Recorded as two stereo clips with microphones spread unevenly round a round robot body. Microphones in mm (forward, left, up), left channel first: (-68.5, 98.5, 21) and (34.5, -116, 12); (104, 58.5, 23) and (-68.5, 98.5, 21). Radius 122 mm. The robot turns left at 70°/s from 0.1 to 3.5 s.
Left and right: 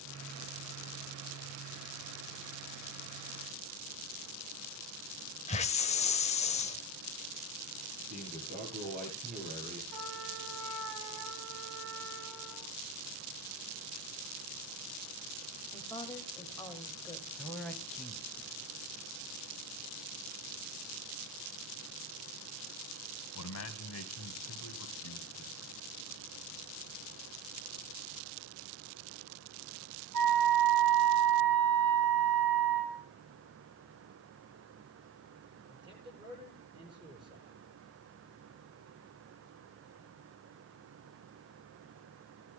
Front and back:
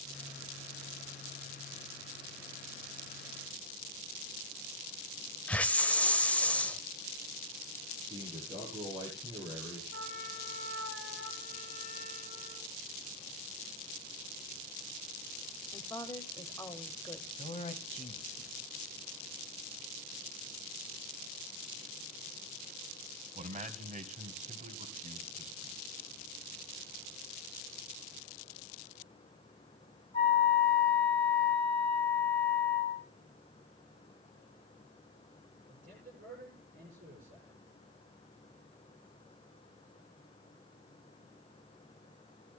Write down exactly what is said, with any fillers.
Seeing the doggerel itinerary. My father is always good. Alright, Jean. What imagination simply refused to see. Attempted murder and suicide.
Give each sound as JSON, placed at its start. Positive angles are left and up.
{"t": 5.5, "sound": "a hiss", "azimuth_deg": 65, "distance_m": 1.0}
{"t": 8.1, "sound": "a man speaking", "azimuth_deg": -120, "distance_m": 9.0}
{"t": 9.9, "sound": "a trumpet", "azimuth_deg": -55, "distance_m": 8.0}
{"t": 15.7, "sound": "a woman speaking", "azimuth_deg": 45, "distance_m": 1.7}
{"t": 17.4, "sound": "a man speaking", "azimuth_deg": 30, "distance_m": 2.0}
{"t": 23.4, "sound": "a man speaking", "azimuth_deg": 125, "distance_m": 2.5}
{"t": 30.1, "sound": "a flute", "azimuth_deg": -85, "distance_m": 4.5}
{"t": 35.7, "sound": "a man speaking", "azimuth_deg": -135, "distance_m": 10.0}